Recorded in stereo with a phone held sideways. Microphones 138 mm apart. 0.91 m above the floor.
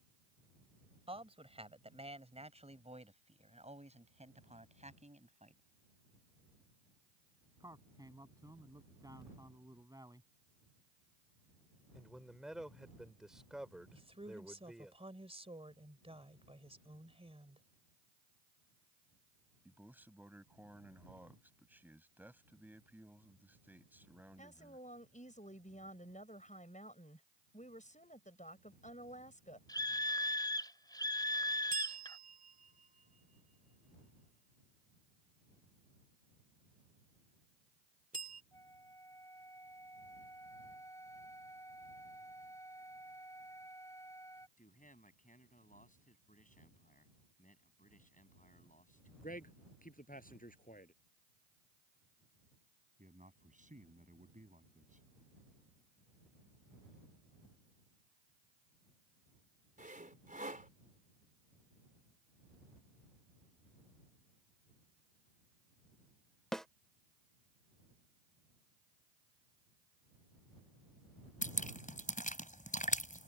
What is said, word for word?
Hobbes would have it that man is naturally void of fear, and always intent upon attacking and fighting. Cock came up to him and looked down upon the little valley. And when the meadow had been discovered, he threw there himself would be upon a... his sword and died by his own hand. He boasts about her corn and hogs, but she is deaf to the appeals of the state surrounding Passing her. Passing along easily beyond another high mountain, we were soon at the dock of Unalaska. To him, a Canada lost his British Empire meant a British Empire lost to... Greg, keep the passengers quiet. He had not foreseen that it would be like this.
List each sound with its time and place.
1.1 s a man speaking: 45° right (ahead or behind); by 5.6 s 55° right (ahead or behind)
7.6 s a man speaking: 25° right (ahead or behind)
11.9 s a man speaking: 5° right (ahead or behind)
13.9 s a woman speaking: 45° right (ahead or behind)
19.6 s a man speaking: 15° right (ahead or behind)
24.4 s a woman speaking: 65° left (ahead or behind)
29.7 s a scream: 30° left (ahead or behind)
31.7 s a bell: 70° right (ahead or behind)
38.5 s a flute: 20° left (ahead or behind)
44.6 s a man speaking: 70° left (ahead or behind)
49.2 s a man speaking: 85° left
53.0 s a man speaking: 70° right (ahead or behind)
59.8 s sawing: 75° right (ahead or behind)
66.5 s a snare drum: 5° left (ahead or behind)
71.4 s dripping: 70° left (ahead or behind)